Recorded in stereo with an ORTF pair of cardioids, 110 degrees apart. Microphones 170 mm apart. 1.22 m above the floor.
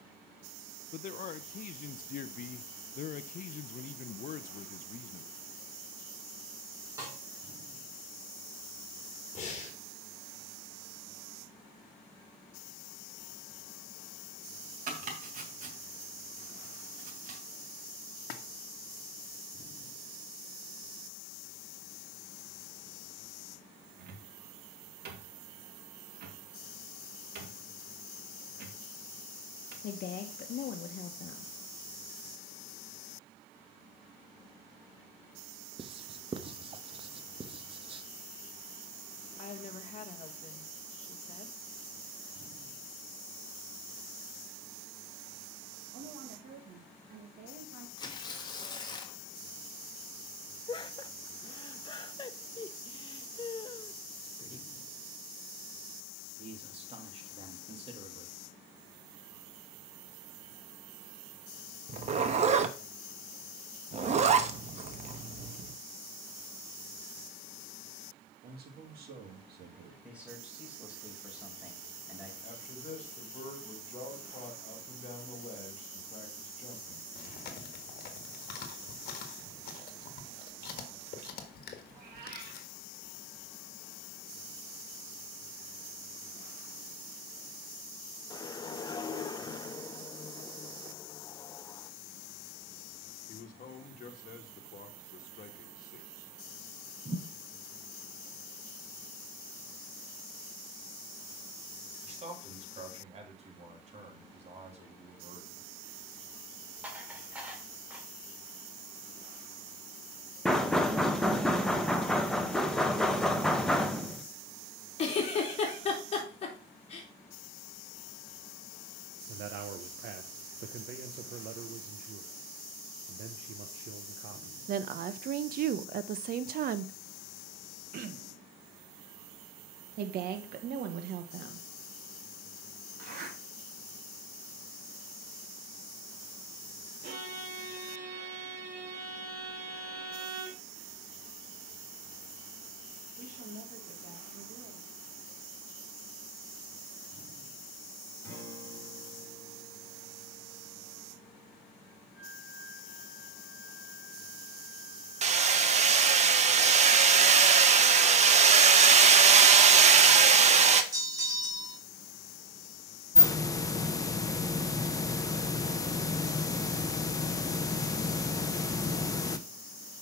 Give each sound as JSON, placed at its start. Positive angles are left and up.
{"t": 0.9, "sound": "a man speaking", "azimuth_deg": 50, "distance_m": 0.6}
{"t": 7.0, "sound": "a snare drum", "azimuth_deg": -15, "distance_m": 4.0}
{"t": 9.3, "sound": "breathing", "azimuth_deg": 40, "distance_m": 2.5}
{"t": 14.9, "sound": "chopping", "azimuth_deg": -50, "distance_m": 2.5}
{"t": 18.2, "sound": "a splash", "azimuth_deg": 70, "distance_m": 1.2}
{"t": 24.0, "sound": "a cupboard door", "azimuth_deg": -70, "distance_m": 1.9}
{"t": 29.8, "sound": "a woman speaking", "azimuth_deg": 60, "distance_m": 1.1}
{"t": 35.8, "sound": "writing", "azimuth_deg": -30, "distance_m": 0.9}
{"t": 39.4, "sound": "a woman speaking", "azimuth_deg": 35, "distance_m": 1.3}
{"t": 45.9, "sound": "a woman speaking", "azimuth_deg": -60, "distance_m": 1.6}
{"t": 48.0, "sound": "tearing paper", "azimuth_deg": 25, "distance_m": 1.5}
{"t": 50.7, "sound": "laughter", "azimuth_deg": 25, "distance_m": 0.9}
{"t": 56.4, "sound": "a man speaking", "azimuth_deg": -35, "distance_m": 2.0}
{"t": 61.9, "sound": "a zipper", "azimuth_deg": -40, "distance_m": 1.0}
{"t": 68.4, "sound": "a man speaking", "azimuth_deg": -60, "distance_m": 2.5}
{"t": 70.0, "sound": "a man speaking", "azimuth_deg": -5, "distance_m": 5.0}
{"t": 72.4, "sound": "a man speaking", "azimuth_deg": 35, "distance_m": 4.0}
{"t": 77.2, "sound": "chewing", "azimuth_deg": 60, "distance_m": 1.7}
{"t": 81.9, "sound": "a cat meowing", "azimuth_deg": -60, "distance_m": 2.5}
{"t": 88.3, "sound": "a whoosh", "azimuth_deg": 20, "distance_m": 0.7}
{"t": 93.3, "sound": "a man speaking", "azimuth_deg": 50, "distance_m": 1.8}
{"t": 97.0, "sound": "a thud", "azimuth_deg": -15, "distance_m": 3.5}
{"t": 102.0, "sound": "a man speaking", "azimuth_deg": -40, "distance_m": 3.0}
{"t": 106.8, "sound": "dishes clattering", "azimuth_deg": -10, "distance_m": 2.5}
{"t": 110.5, "sound": "knocking", "azimuth_deg": 5, "distance_m": 1.1}
{"t": 115.0, "sound": "a giggle", "azimuth_deg": 35, "distance_m": 3.0}
{"t": 119.3, "sound": "a man speaking", "azimuth_deg": -65, "distance_m": 0.9}
{"t": 124.7, "sound": "a woman speaking", "azimuth_deg": -55, "distance_m": 0.8}
{"t": 127.9, "sound": "throat clearing", "azimuth_deg": -55, "distance_m": 0.8}
{"t": 130.0, "sound": "a woman speaking", "azimuth_deg": -65, "distance_m": 1.2}
{"t": 133.0, "sound": "a zipper", "azimuth_deg": -55, "distance_m": 3.0}
{"t": 137.0, "sound": "a violin", "azimuth_deg": -65, "distance_m": 2.5}
{"t": 143.2, "sound": "a woman speaking", "azimuth_deg": -50, "distance_m": 3.0}
{"t": 148.2, "sound": "a guitar", "azimuth_deg": 15, "distance_m": 4.5}
{"t": 152.1, "sound": "a flute", "azimuth_deg": 0, "distance_m": 5.0}
{"t": 155.2, "sound": "hammering", "azimuth_deg": -40, "distance_m": 1.0}
{"t": 160.9, "sound": "a bell", "azimuth_deg": -20, "distance_m": 3.5}
{"t": 163.2, "sound": "a hiss", "azimuth_deg": 20, "distance_m": 0.9}